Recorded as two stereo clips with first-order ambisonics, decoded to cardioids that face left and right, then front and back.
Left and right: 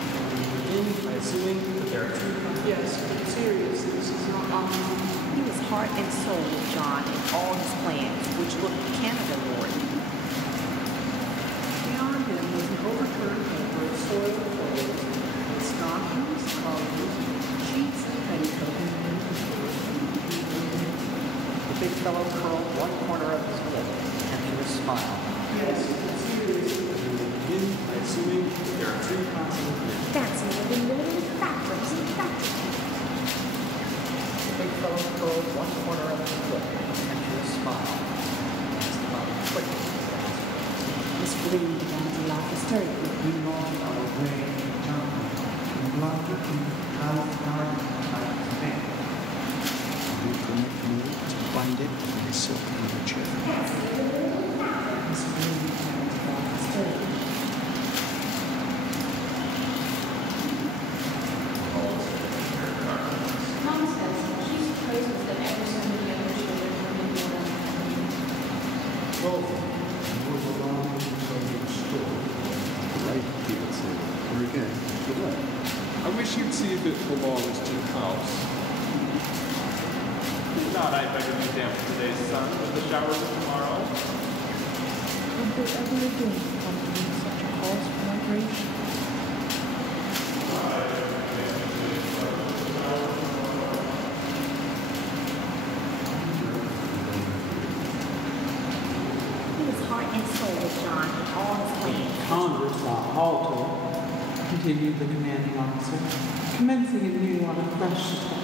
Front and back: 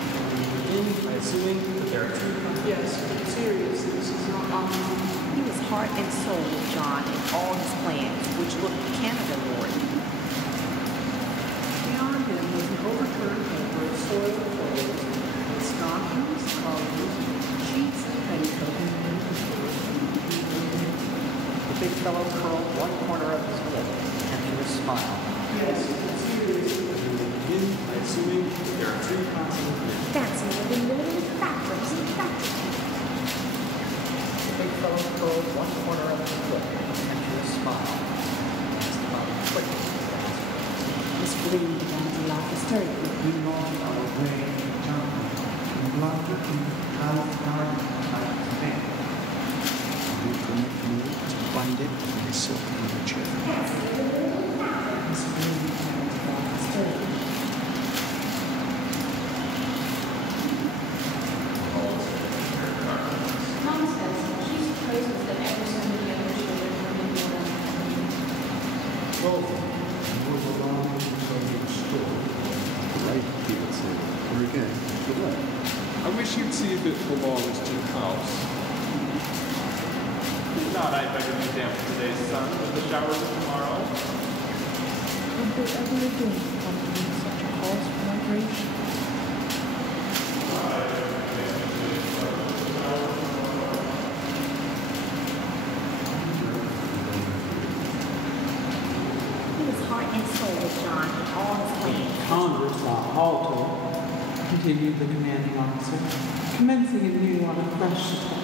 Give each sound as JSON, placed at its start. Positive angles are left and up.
{"t": 0.1, "sound": "a man speaking", "azimuth_deg": -125, "distance_m": 3.0}
{"t": 2.6, "sound": "a woman speaking", "azimuth_deg": -80, "distance_m": 2.0}
{"t": 5.4, "sound": "a woman speaking", "azimuth_deg": -110, "distance_m": 0.7}
{"t": 11.8, "sound": "a woman speaking", "azimuth_deg": -135, "distance_m": 1.5}
{"t": 18.8, "sound": "a woman speaking", "azimuth_deg": 160, "distance_m": 1.8}
{"t": 21.7, "sound": "a man speaking", "azimuth_deg": -115, "distance_m": 1.2}
{"t": 25.5, "sound": "a woman speaking", "azimuth_deg": 20, "distance_m": 4.0}
{"t": 26.9, "sound": "a man speaking", "azimuth_deg": 5, "distance_m": 1.8}
{"t": 30.1, "sound": "a woman speaking", "azimuth_deg": 120, "distance_m": 1.1}
{"t": 34.5, "sound": "a man speaking", "azimuth_deg": 5, "distance_m": 1.8}
{"t": 41.2, "sound": "a woman speaking", "azimuth_deg": -50, "distance_m": 0.7}
{"t": 43.2, "sound": "a man speaking", "azimuth_deg": -170, "distance_m": 1.6}
{"t": 50.1, "sound": "a man speaking", "azimuth_deg": 115, "distance_m": 0.8}
{"t": 53.5, "sound": "a woman speaking", "azimuth_deg": 100, "distance_m": 5.0}
{"t": 55.1, "sound": "a woman speaking", "azimuth_deg": -30, "distance_m": 3.0}
{"t": 61.6, "sound": "a man speaking", "azimuth_deg": -40, "distance_m": 3.5}
{"t": 63.6, "sound": "a woman speaking", "azimuth_deg": 50, "distance_m": 6.0}
{"t": 69.2, "sound": "a man speaking", "azimuth_deg": -165, "distance_m": 2.5}
{"t": 72.9, "sound": "a man speaking", "azimuth_deg": -170, "distance_m": 1.0}
{"t": 76.0, "sound": "a man speaking", "azimuth_deg": 20, "distance_m": 0.8}
{"t": 80.6, "sound": "a man speaking", "azimuth_deg": 90, "distance_m": 1.6}
{"t": 85.4, "sound": "a woman speaking", "azimuth_deg": -35, "distance_m": 0.8}
{"t": 90.3, "sound": "a man speaking", "azimuth_deg": 60, "distance_m": 5.0}
{"t": 96.1, "sound": "a man speaking", "azimuth_deg": -160, "distance_m": 3.5}
{"t": 99.6, "sound": "a woman speaking", "azimuth_deg": -80, "distance_m": 1.1}
{"t": 101.8, "sound": "a woman speaking", "azimuth_deg": 20, "distance_m": 1.1}